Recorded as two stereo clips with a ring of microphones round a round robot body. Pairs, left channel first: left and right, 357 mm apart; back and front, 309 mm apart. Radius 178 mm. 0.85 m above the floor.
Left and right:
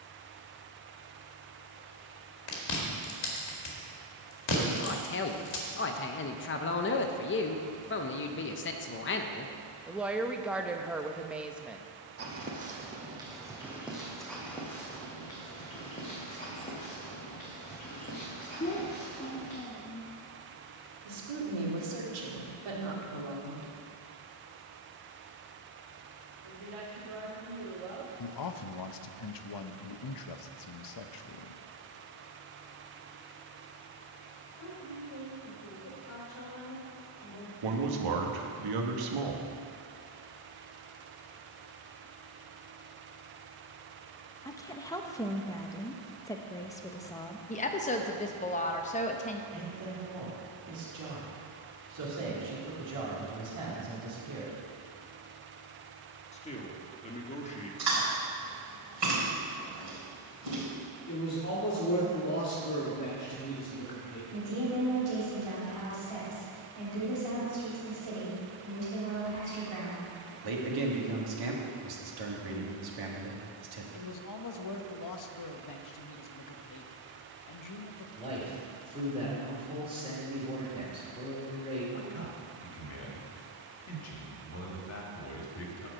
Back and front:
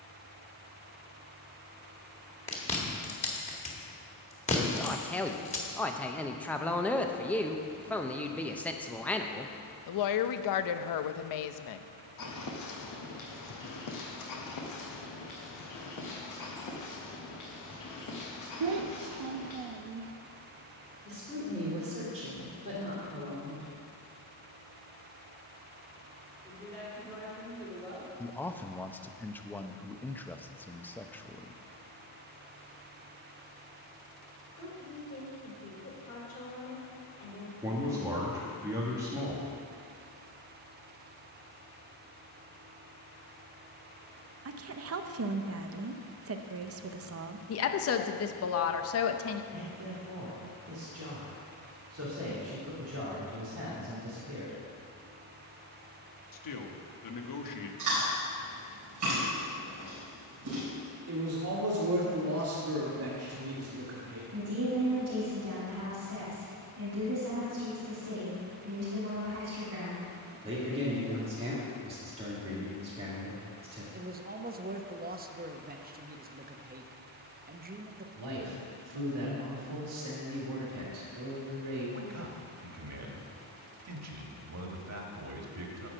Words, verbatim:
I tell you, I'd take any trouble on earth for you, if only you'd be a sensible animal. The lawyer regarded her with amazement. The scrutiny was searching, but not prolonged. Would you like to join me for love? He often wants to pinch one who interests him sexually. One was large, the other small. I can't help feeling badly, said Grace with a sob. The episodes of this ballade are so attenuated. And then more, this jar. So saying, she put the jar into his hands and disappeared. Still, the negotiation. It was almost worth the loss of her revenge to meet his book of hate. We deal in with decent untapped steps, and through the silent streets of the city, into the world of hexagram. Late again, you young scamp, was the stern agreement of his grandmother. It was almost worth the loss of her revenge to meet his book of hate, and dream of the life through that awful sandy vortex, early rape. Wake up, you man. Itchy, one of the fat boys, picked up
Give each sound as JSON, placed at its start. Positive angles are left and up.
{"t": 2.5, "sound": "chewing", "azimuth_deg": 110, "distance_m": 2.0}
{"t": 4.7, "sound": "a man speaking", "azimuth_deg": 100, "distance_m": 0.6}
{"t": 9.9, "sound": "a woman speaking", "azimuth_deg": -175, "distance_m": 0.5}
{"t": 12.2, "sound": "footsteps", "azimuth_deg": -145, "distance_m": 1.6}
{"t": 18.6, "sound": "a child speaking", "azimuth_deg": 20, "distance_m": 0.5}
{"t": 21.1, "sound": "a woman speaking", "azimuth_deg": -75, "distance_m": 2.0}
{"t": 26.4, "sound": "a woman speaking", "azimuth_deg": -80, "distance_m": 1.7}
{"t": 28.2, "sound": "a man speaking", "azimuth_deg": 95, "distance_m": 0.6}
{"t": 34.6, "sound": "a woman speaking", "azimuth_deg": 140, "distance_m": 3.5}
{"t": 37.6, "sound": "a man speaking", "azimuth_deg": -80, "distance_m": 1.3}
{"t": 44.5, "sound": "a woman speaking", "azimuth_deg": 10, "distance_m": 0.6}
{"t": 47.5, "sound": "a woman speaking", "azimuth_deg": 155, "distance_m": 0.7}
{"t": 49.5, "sound": "a man speaking", "azimuth_deg": -50, "distance_m": 2.5}
{"t": 56.3, "sound": "a man speaking", "azimuth_deg": 160, "distance_m": 1.2}
{"t": 57.8, "sound": "chewing", "azimuth_deg": -45, "distance_m": 4.0}
{"t": 61.1, "sound": "a man speaking", "azimuth_deg": 25, "distance_m": 1.5}
{"t": 64.3, "sound": "a woman speaking", "azimuth_deg": -60, "distance_m": 3.5}
{"t": 70.4, "sound": "a man speaking", "azimuth_deg": -75, "distance_m": 1.8}
{"t": 73.9, "sound": "a man speaking", "azimuth_deg": 60, "distance_m": 0.9}
{"t": 78.2, "sound": "a man speaking", "azimuth_deg": -15, "distance_m": 3.0}
{"t": 81.9, "sound": "a man speaking", "azimuth_deg": 40, "distance_m": 1.7}